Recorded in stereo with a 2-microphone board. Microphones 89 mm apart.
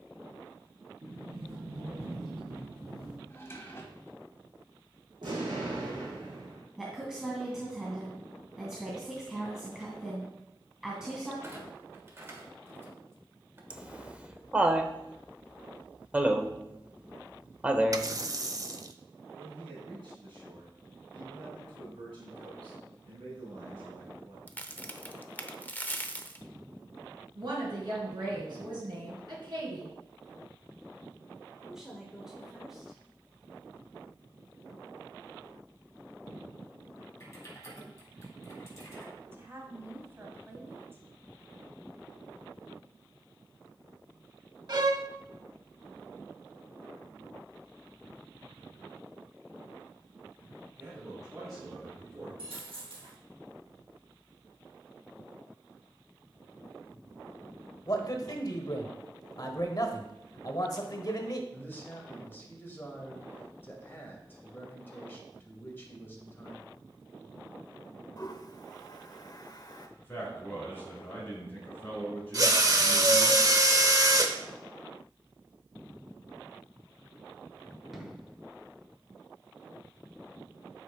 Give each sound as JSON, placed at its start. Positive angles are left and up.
{"t": 1.0, "sound": "a sliding door", "side_deg": -40, "distance_m": 4.5}
{"t": 3.3, "sound": "a drawer", "side_deg": 30, "distance_m": 1.4}
{"t": 5.2, "sound": "an explosion", "side_deg": -55, "distance_m": 4.5}
{"t": 6.8, "sound": "a woman speaking", "side_deg": -5, "distance_m": 2.5}
{"t": 11.4, "sound": "a clunk", "side_deg": -30, "distance_m": 1.4}
{"t": 13.7, "sound": "laughter", "side_deg": -15, "distance_m": 0.9}
{"t": 17.9, "sound": "a running tap", "side_deg": -40, "distance_m": 0.6}
{"t": 19.3, "sound": "a man speaking", "side_deg": -65, "distance_m": 4.0}
{"t": 24.5, "sound": "a crack", "side_deg": 20, "distance_m": 0.7}
{"t": 27.4, "sound": "a woman speaking", "side_deg": -55, "distance_m": 4.5}
{"t": 31.7, "sound": "a woman speaking", "side_deg": -5, "distance_m": 1.4}
{"t": 37.2, "sound": "typing on a keyboard", "side_deg": 35, "distance_m": 3.5}
{"t": 39.3, "sound": "a woman speaking", "side_deg": -25, "distance_m": 1.9}
{"t": 44.7, "sound": "a violin", "side_deg": -50, "distance_m": 0.6}
{"t": 50.8, "sound": "a man speaking", "side_deg": -35, "distance_m": 5.0}
{"t": 52.4, "sound": "a dropped coin", "side_deg": -85, "distance_m": 3.0}
{"t": 57.9, "sound": "a man speaking", "side_deg": 45, "distance_m": 1.3}
{"t": 61.5, "sound": "a man speaking", "side_deg": 25, "distance_m": 2.0}
{"t": 68.2, "sound": "a toilet flushing", "side_deg": 45, "distance_m": 0.9}
{"t": 70.0, "sound": "a man speaking", "side_deg": 25, "distance_m": 4.0}
{"t": 72.3, "sound": "a drill", "side_deg": -40, "distance_m": 1.0}
{"t": 77.9, "sound": "an explosion", "side_deg": -5, "distance_m": 1.1}